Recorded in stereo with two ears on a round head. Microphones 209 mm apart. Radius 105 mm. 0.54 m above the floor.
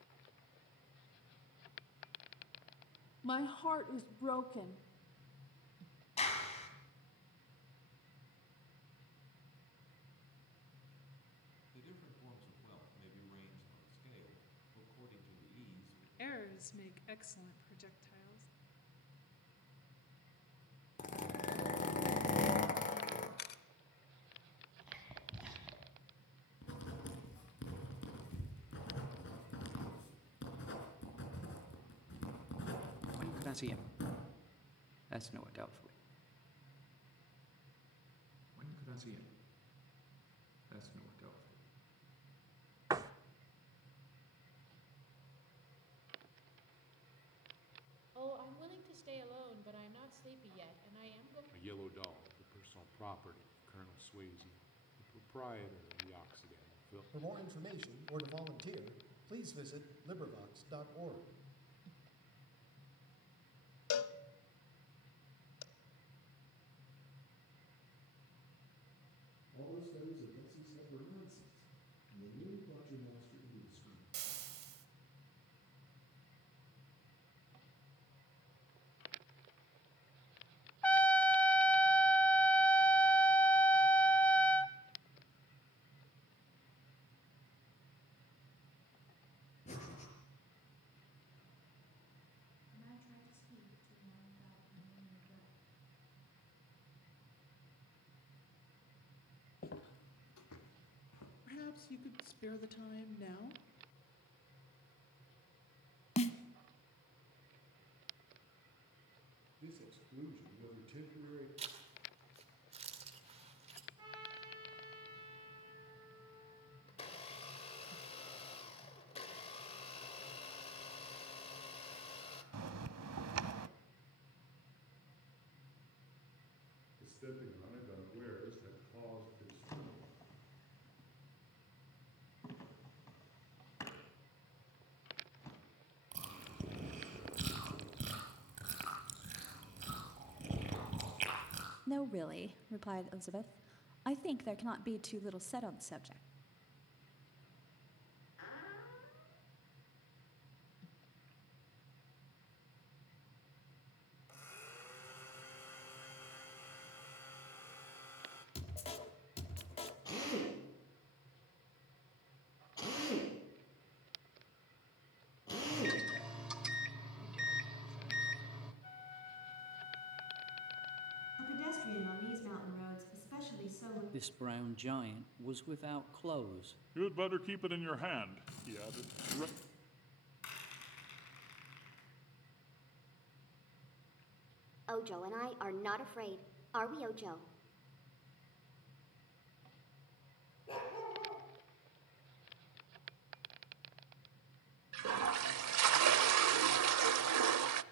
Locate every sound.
3.2 s a woman speaking: 20° left (ahead or behind), 0.9 m
6.2 s a clap: 30° left (ahead or behind), 3.5 m
11.7 s a man speaking: 25° left (ahead or behind), 3.5 m
16.2 s a woman speaking: 35° left (ahead or behind), 1.0 m
21.0 s a zipper: 35° left (ahead or behind), 1.5 m
23.4 s a camera shutter: 45° left (ahead or behind), 0.9 m
24.8 s whispering: 5° right (ahead or behind), 4 m
26.6 s writing: 55° left (ahead or behind), 5 m
33.2 s a man speaking: centre (ahead or behind), 1.1 m
38.6 s a man speaking: 15° right (ahead or behind), 5 m
42.9 s a door slam: 15° right (ahead or behind), 0.5 m
48.1 s a woman speaking: 25° right (ahead or behind), 1.8 m
51.5 s a man speaking: 5° left (ahead or behind), 1.5 m
57.1 s a man speaking: 20° right (ahead or behind), 2.5 m
63.9 s a cowbell: 75° left (ahead or behind), 0.8 m
69.5 s a man speaking: 35° left (ahead or behind), 7 m
74.1 s frying: 45° right (ahead or behind), 1.5 m
80.8 s a trumpet: 5° left (ahead or behind), 0.7 m
89.7 s breathing: 30° left (ahead or behind), 5.5 m
92.7 s a woman speaking: 10° left (ahead or behind), 7.5 m
99.6 s footsteps: 40° left (ahead or behind), 1.1 m; by 101.4 s 75° left (ahead or behind), 3 m
101.5 s a woman speaking: 40° left (ahead or behind), 1.5 m
106.2 s a snare drum: 30° left (ahead or behind), 1.0 m
109.6 s a man speaking: 25° right (ahead or behind), 8 m
111.6 s a zipper: 30° right (ahead or behind), 2.5 m
114.0 s a trumpet: 20° right (ahead or behind), 9 m
116.9 s a blender: 25° left (ahead or behind), 1.9 m
122.5 s a bell: 75° right (ahead or behind), 0.8 m
127.0 s a man speaking: 5° right (ahead or behind), 9 m
129.5 s a drawer: 15° left (ahead or behind), 2.5 m
136.1 s chewing: 30° right (ahead or behind), 5 m
141.9 s a woman speaking: centre (ahead or behind), 0.6 m
148.4 s a squeak: 75° left (ahead or behind), 1.4 m
154.3 s a blender: 10° left (ahead or behind), 1.9 m
158.6 s a man speaking: 25° left (ahead or behind), 1.4 m
160.1 s a drill: 15° left (ahead or behind), 7 m
165.7 s a microwave: 5° right (ahead or behind), 1.3 m
168.8 s a flute: 25° left (ahead or behind), 2 m
171.4 s a woman speaking: 80° left, 4.5 m
174.1 s a man speaking: 25° right (ahead or behind), 0.7 m
176.9 s a man speaking: 5° right (ahead or behind), 0.6 m
178.5 s scissors: 65° left (ahead or behind), 3 m
180.4 s a rattle: 80° left, 5 m
184.9 s a woman speaking: 5° right (ahead or behind), 1.3 m
190.7 s a dog barking: 25° left (ahead or behind), 5 m
194.9 s a toilet flushing: 80° right, 0.7 m